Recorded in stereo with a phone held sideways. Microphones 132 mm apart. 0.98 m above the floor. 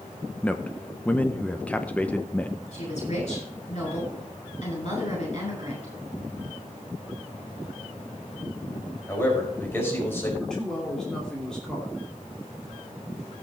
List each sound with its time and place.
0.4 s a man speaking: 10° left (ahead or behind), 0.8 m
2.7 s a woman speaking: 55° left (ahead or behind), 8.5 m
9.1 s a man speaking: 15° left (ahead or behind), 5 m
10.4 s a man speaking: 5° left (ahead or behind), 2.5 m